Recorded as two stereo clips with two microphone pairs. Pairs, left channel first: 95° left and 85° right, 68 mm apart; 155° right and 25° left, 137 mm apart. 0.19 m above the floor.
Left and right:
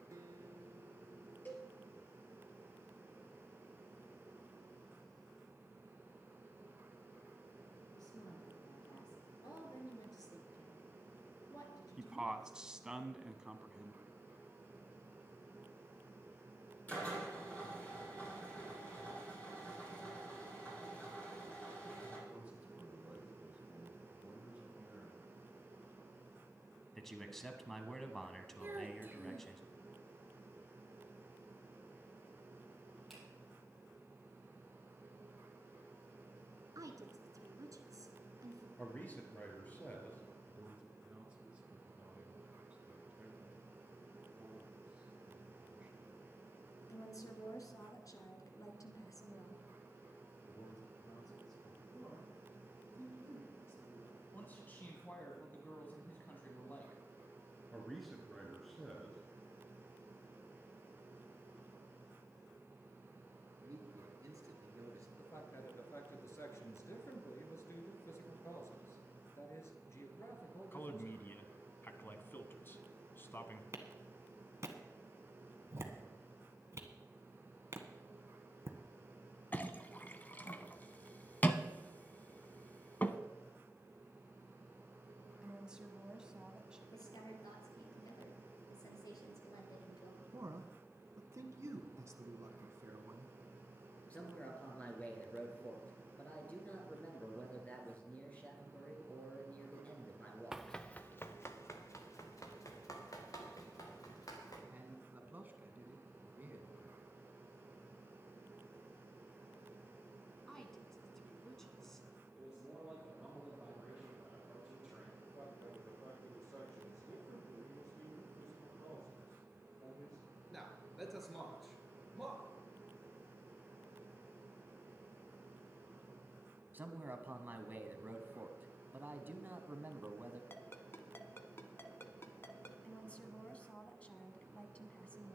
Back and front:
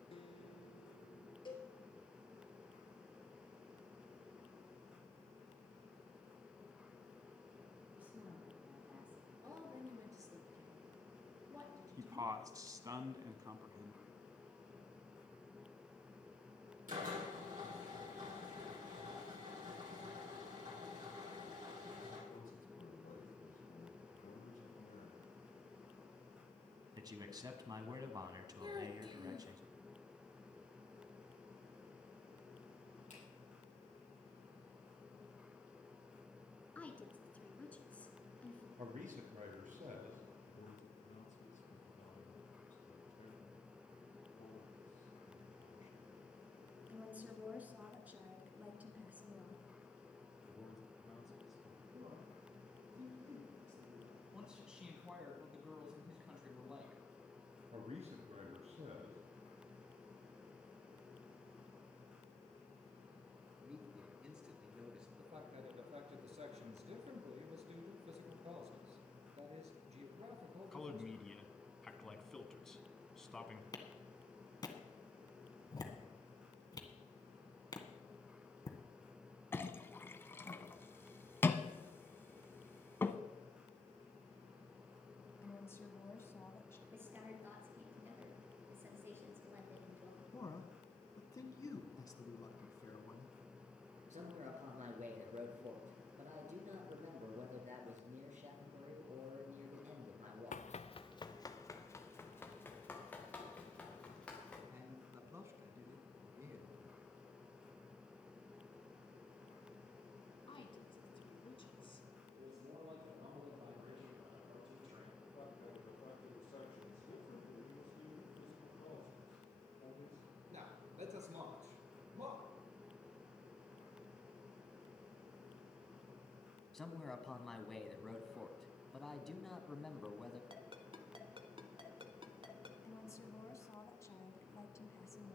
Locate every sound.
0.1 s a guitar: 115° right, 1.1 m
1.4 s a cowbell: 155° left, 3 m
7.9 s a woman speaking: 105° left, 3.5 m
9.4 s a woman speaking: 85° left, 3 m
12.0 s a man speaking: 15° right, 1.1 m
16.9 s a drill: 30° left, 7 m
22.3 s a man speaking: 160° right, 7.5 m
26.9 s a man speaking: 15° left, 1.4 m
28.6 s a child speaking: 30° right, 1.7 m
33.1 s a finger snap: 175° right, 5 m
36.8 s a woman speaking: 75° right, 1.9 m
38.8 s a man speaking: 30° left, 3.5 m
40.5 s a man speaking: 155° right, 3 m
46.9 s a woman speaking: 105° left, 2 m
50.5 s a man speaking: 115° left, 4 m
51.9 s a man speaking: 45° left, 7 m
54.3 s a man speaking: 105° left, 1.7 m
57.7 s a man speaking: 5° left, 2.5 m
63.6 s a man speaking: 45° right, 2 m
65.2 s a man speaking: 55° left, 3 m
70.7 s a man speaking: 120° left, 1.5 m
73.7 s a clap: 110° right, 1.4 m
79.5 s a clink: 140° left, 0.8 m
85.4 s a woman speaking: 140° right, 1.0 m
86.9 s a woman speaking: 100° left, 4 m
90.3 s a man speaking: 105° right, 1.4 m
94.1 s a man speaking: 30° left, 3 m
100.5 s running footsteps: 170° right, 0.7 m; by 104.6 s 125° left, 5 m
104.7 s a man speaking: 35° right, 1.9 m
110.5 s a woman speaking: 175° left, 2.5 m
112.3 s a man speaking: 5° left, 5.5 m
115.2 s a man speaking: 155° left, 8 m
120.5 s a man speaking: 5° left, 3 m
126.7 s a man speaking: 70° right, 1.2 m
130.5 s a ringtone: 60° left, 1.1 m
132.8 s a woman speaking: 150° left, 1.2 m